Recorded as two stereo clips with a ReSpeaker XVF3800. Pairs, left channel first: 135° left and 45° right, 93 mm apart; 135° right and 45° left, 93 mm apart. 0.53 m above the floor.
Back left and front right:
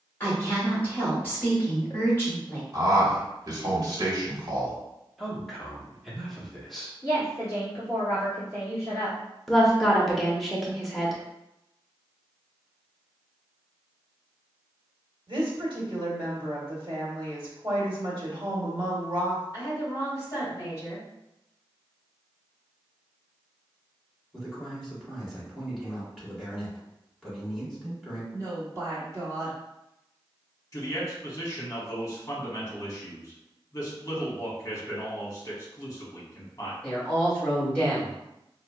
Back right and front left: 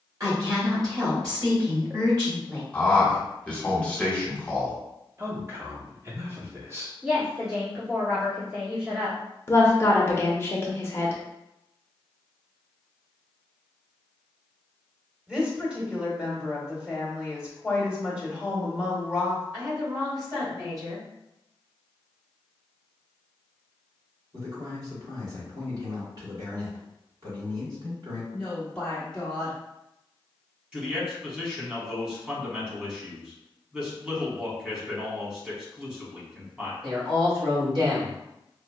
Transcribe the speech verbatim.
I cannot help speaking urgently. Ah, his home station call. Oh, come, enough of this. "Yes," said Jane, before Robert could say, "You shut up." Bluff got up again, shaking his head. This particular member of the family is quite as much at home among rock. I had the wrong stunt, Major. With a cry of surprise, I pointed him out to the baronet, but in the instant during No, by God! To the exposition of those fundamental issues, this little book has been almost exclusively confined. They are all thrown down.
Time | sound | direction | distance
0.2 | a woman speaking | 80° left | 1.8 m
2.7 | a man speaking | 65° right | 1.1 m
5.2 | a man speaking | 45° left | 0.8 m
7.0 | a woman speaking | 105° left | 1.6 m
9.5 | a woman speaking | 135° right | 0.7 m
15.3 | a woman speaking | 35° right | 1.3 m
19.5 | a woman speaking | 90° left | 1.5 m
24.3 | a man speaking | 50° left | 1.8 m
28.3 | a woman speaking | 60° right | 1.4 m
30.7 | a man speaking | 120° left | 1.2 m
36.8 | a man speaking | 60° left | 1.8 m